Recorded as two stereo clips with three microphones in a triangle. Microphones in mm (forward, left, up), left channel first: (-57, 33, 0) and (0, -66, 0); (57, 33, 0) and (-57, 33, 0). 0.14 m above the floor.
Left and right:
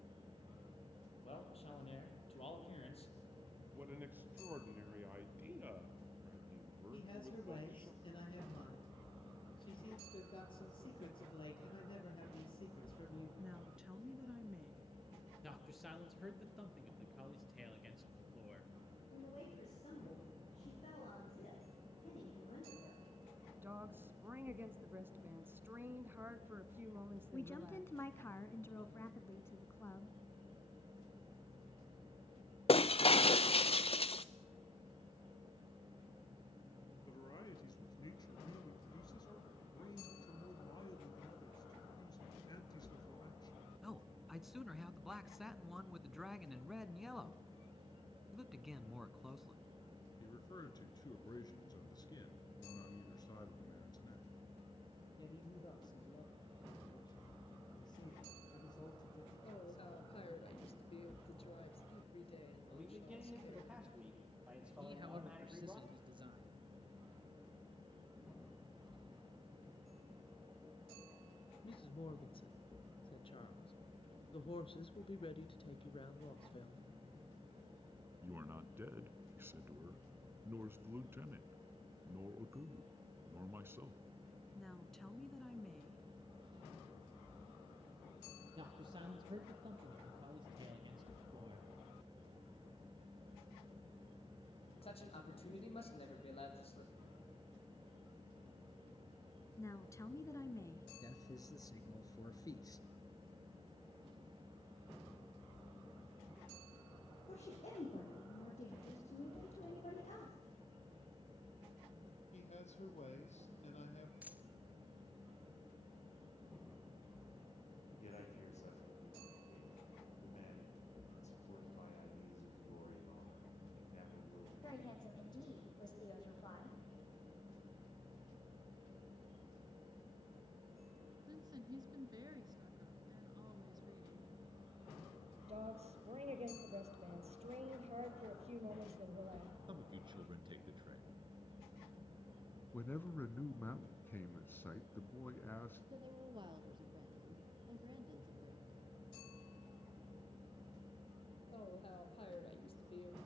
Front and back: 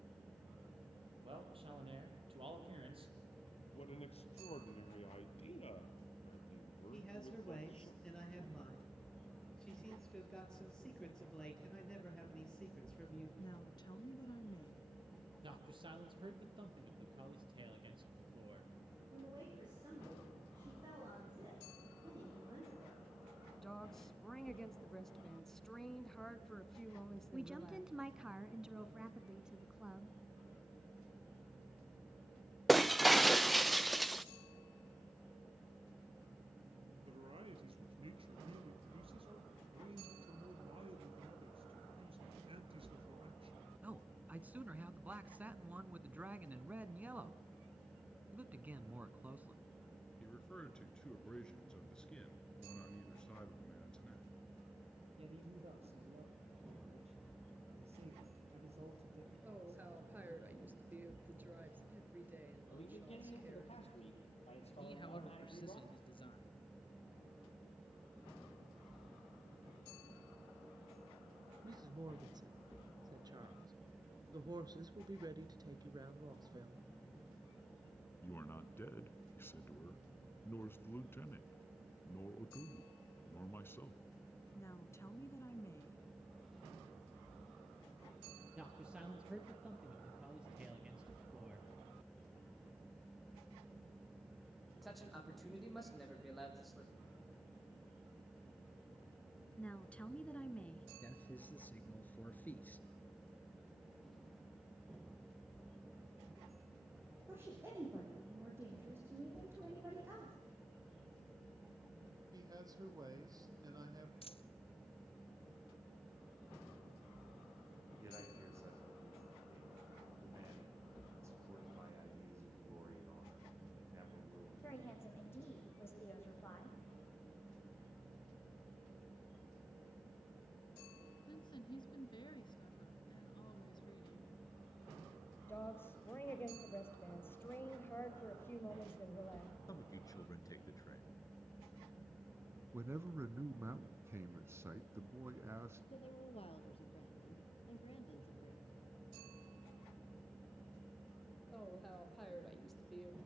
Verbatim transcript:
Well, Challoner, to all appearance... What an extraordinary idea. He has her ways, and I have mine. She seems to have got some secrets of late, and I never have these secrets from you. Now, tell me what I may. Doctor Silence heard the thumping of the collie's tail against the floor. When the waitress stumbled, she fell on Zip, hitting him underfoot. Dog sprang against the wristband, strained hard for a few moments. We jumped relaxed. into my car and drove rapidly to the club. The varieties with nature uses are ways which are more mild than others to use antisocial action. Oh, I'd sooner have the black satin one with the dragon in red and yellow. He looked again more closely. He referred to two abrasions of the skin, one on either side of the man's neck. So hired I used to be able to drive every day. We've been getting into the past week by installing. He, however, persisted in his design. Missus Morganson, said Charles, the horses will be ready to take you round Roxville. You are not dead, he said to her, nor is the lieutenant, nor O'Doul, nor myself. Now tell me that I may. Doctor Silence heard the thumping of the collie's tail against the floor. Such an opportunity must never be allowed to slip. Now tell me that I may. Death is the signal for a feast. Push anybody more dangerous to me than to anybody else. He has her ways, and I have. Yet I fear such a the man is fortified ideas of glory and honor. Very handsome indeed, was Theo's reply. Vincent, he's been very stubborn and always reading. Dog sprang against the wristband, strained hard for a few moments, then relaxed. Some of you children take the train. Whenever a new mountain came in sight, the boy asked, So there were Wilders of Brandon, and Brandons of Brandon. Oh, how hired I used to be of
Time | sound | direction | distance
1.2 | a man speaking | 145° left | 5 m
3.7 | a man speaking | 10° left | 2.5 m
6.9 | a man speaking | 80° left | 3 m
13.4 | a woman speaking | 20° left | 1.6 m
15.4 | a man speaking | 150° right | 3 m
19.1 | a woman speaking | 125° left | 10 m
23.6 | a woman speaking | 80° right | 1.5 m
27.3 | a woman speaking | 105° left | 1.1 m
32.7 | breaking glass | 90° left | 0.8 m
37.0 | a man speaking | 165° left | 3 m
43.8 | a man speaking | 140° right | 1.1 m
50.2 | a man speaking | 80° left | 1.6 m
55.2 | a man speaking | 170° left | 3.5 m
59.4 | a woman speaking | 105° left | 3 m
62.7 | a man speaking | 20° left | 6 m
64.8 | a man speaking | 30° right | 2 m
71.6 | a woman speaking | 135° left | 1.6 m
78.2 | a man speaking | 30° right | 1.1 m
84.5 | a woman speaking | 35° left | 1.4 m
88.6 | a man speaking | 100° right | 2.5 m
94.8 | a man speaking | 90° left | 7 m
99.6 | a woman speaking | 70° left | 1.8 m
101.0 | a man speaking | 70° left | 1.8 m
107.3 | a woman speaking | 110° left | 6.5 m
112.3 | a man speaking | 125° left | 4 m
114.2 | a dropped coin | 15° left | 0.9 m
118.0 | a man speaking | 115° left | 8.5 m
124.6 | a woman speaking | 65° left | 8 m
131.3 | a woman speaking | 25° right | 2 m
135.4 | a woman speaking | 70° right | 4 m
139.7 | a man speaking | 45° right | 2 m
142.7 | a man speaking | 160° left | 1.1 m
145.9 | a woman speaking | 20° right | 2.5 m
151.5 | a woman speaking | 85° left | 4 m